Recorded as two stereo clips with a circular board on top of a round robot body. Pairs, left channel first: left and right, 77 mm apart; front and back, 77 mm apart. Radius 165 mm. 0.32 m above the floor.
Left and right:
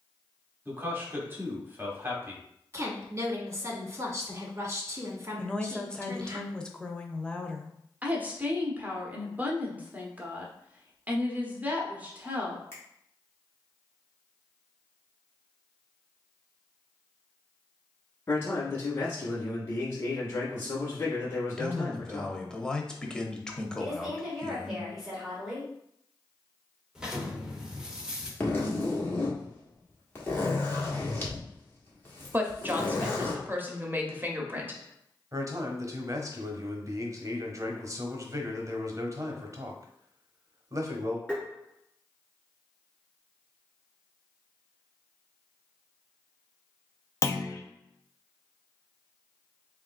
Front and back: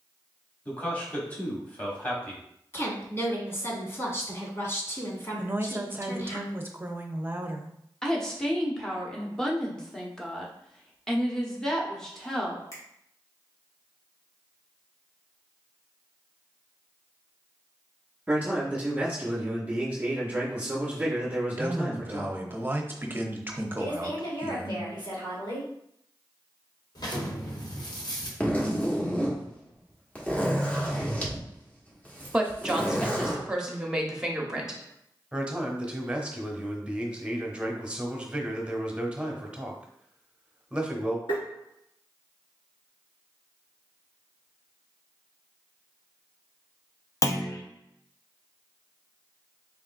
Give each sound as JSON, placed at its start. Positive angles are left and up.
{"t": 0.7, "sound": "a man speaking", "azimuth_deg": -55, "distance_m": 1.7}
{"t": 2.7, "sound": "a woman speaking", "azimuth_deg": -45, "distance_m": 1.6}
{"t": 5.4, "sound": "a woman speaking", "azimuth_deg": 155, "distance_m": 0.9}
{"t": 8.0, "sound": "a woman speaking", "azimuth_deg": -70, "distance_m": 1.2}
{"t": 12.7, "sound": "a finger snap", "azimuth_deg": 35, "distance_m": 2.0}
{"t": 18.3, "sound": "a man speaking", "azimuth_deg": 120, "distance_m": 1.6}
{"t": 21.6, "sound": "a man speaking", "azimuth_deg": 160, "distance_m": 0.9}
{"t": 23.8, "sound": "a woman speaking", "azimuth_deg": -5, "distance_m": 2.0}
{"t": 26.9, "sound": "an explosion", "azimuth_deg": -10, "distance_m": 1.2}
{"t": 28.4, "sound": "a zipper", "azimuth_deg": 55, "distance_m": 1.7}
{"t": 32.3, "sound": "a woman speaking", "azimuth_deg": -110, "distance_m": 1.1}
{"t": 35.3, "sound": "a man speaking", "azimuth_deg": -110, "distance_m": 1.2}
{"t": 41.3, "sound": "tapping", "azimuth_deg": 15, "distance_m": 2.0}
{"t": 47.2, "sound": "a clunk", "azimuth_deg": 45, "distance_m": 0.7}